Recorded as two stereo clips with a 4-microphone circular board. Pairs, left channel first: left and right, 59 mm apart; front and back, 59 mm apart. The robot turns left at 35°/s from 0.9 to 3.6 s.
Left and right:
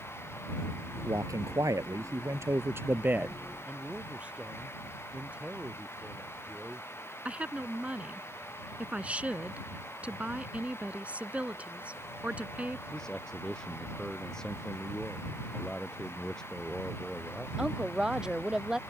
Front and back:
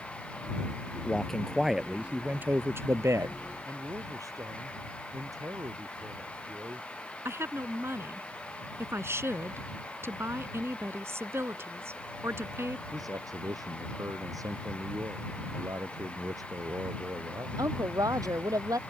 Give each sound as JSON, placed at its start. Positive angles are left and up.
{"t": 1.1, "sound": "a man speaking", "azimuth_deg": -75}
{"t": 3.6, "sound": "a man speaking", "azimuth_deg": -160}
{"t": 7.2, "sound": "a woman speaking", "azimuth_deg": -150}
{"t": 12.9, "sound": "a man speaking", "azimuth_deg": 170}
{"t": 17.6, "sound": "a woman speaking", "azimuth_deg": -170}